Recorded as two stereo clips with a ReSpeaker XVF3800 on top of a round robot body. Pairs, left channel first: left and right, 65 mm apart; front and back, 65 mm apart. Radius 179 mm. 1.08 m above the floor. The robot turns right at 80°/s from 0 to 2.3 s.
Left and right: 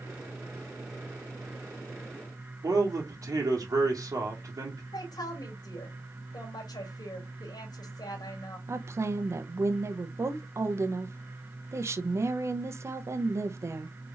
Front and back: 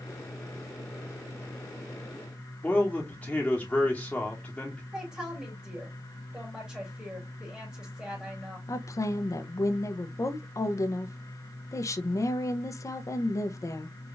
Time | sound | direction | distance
2.6 | a man speaking | 70° right | 1.5 m
4.9 | a woman speaking | 95° left | 2.5 m
8.7 | a woman speaking | 40° right | 0.8 m